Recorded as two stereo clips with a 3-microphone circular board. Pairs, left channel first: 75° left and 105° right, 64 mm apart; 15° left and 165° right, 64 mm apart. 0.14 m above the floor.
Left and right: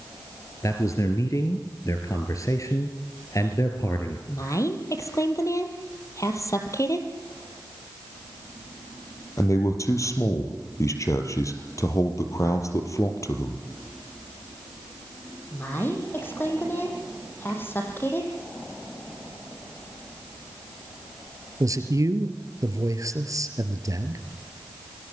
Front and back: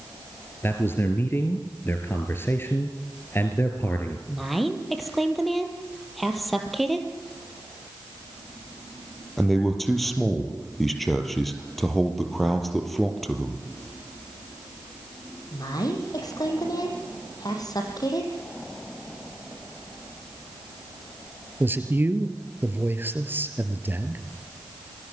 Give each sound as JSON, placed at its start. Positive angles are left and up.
{"t": 0.6, "sound": "a man speaking", "azimuth_deg": 60, "distance_m": 2.5}
{"t": 4.3, "sound": "a woman speaking", "azimuth_deg": 105, "distance_m": 4.0}
{"t": 9.4, "sound": "a man speaking", "azimuth_deg": 105, "distance_m": 4.0}
{"t": 15.5, "sound": "a woman speaking", "azimuth_deg": 20, "distance_m": 7.0}
{"t": 21.6, "sound": "a man speaking", "azimuth_deg": -110, "distance_m": 3.0}